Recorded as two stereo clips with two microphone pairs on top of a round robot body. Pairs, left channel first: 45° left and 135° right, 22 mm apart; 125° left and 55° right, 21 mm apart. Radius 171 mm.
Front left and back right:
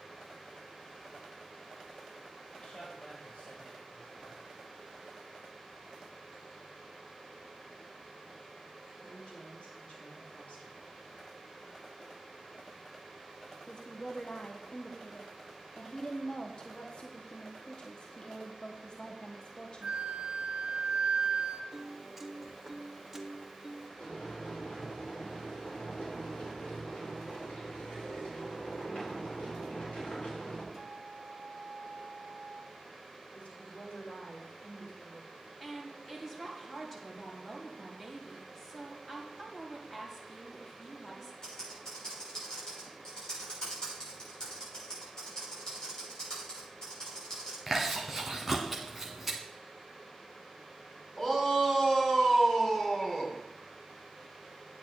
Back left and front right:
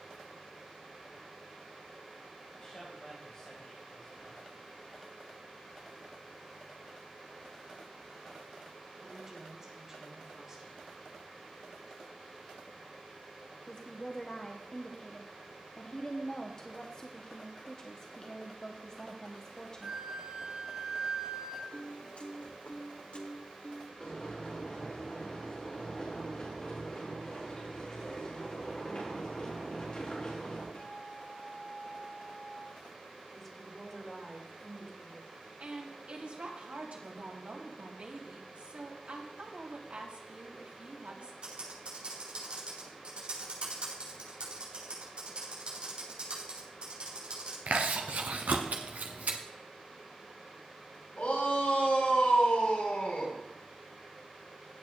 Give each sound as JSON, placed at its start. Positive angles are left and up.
{"t": 2.6, "sound": "a man speaking", "azimuth_deg": 65, "distance_m": 3.0}
{"t": 9.0, "sound": "a woman speaking", "azimuth_deg": 15, "distance_m": 6.5}
{"t": 13.7, "sound": "a woman speaking", "azimuth_deg": 75, "distance_m": 1.5}
{"t": 19.8, "sound": "a flute", "azimuth_deg": -115, "distance_m": 0.6}
{"t": 21.7, "sound": "a piano", "azimuth_deg": 155, "distance_m": 1.8}
{"t": 24.0, "sound": "boiling", "azimuth_deg": 75, "distance_m": 5.5}
{"t": 30.7, "sound": "a guitar", "azimuth_deg": 115, "distance_m": 3.5}
{"t": 33.3, "sound": "a woman speaking", "azimuth_deg": 40, "distance_m": 3.0}
{"t": 35.6, "sound": "a woman speaking", "azimuth_deg": -45, "distance_m": 3.5}
{"t": 41.4, "sound": "typing on a keyboard", "azimuth_deg": -15, "distance_m": 6.5}
{"t": 47.7, "sound": "chewing", "azimuth_deg": -45, "distance_m": 1.0}
{"t": 51.2, "sound": "a shout", "azimuth_deg": 115, "distance_m": 6.0}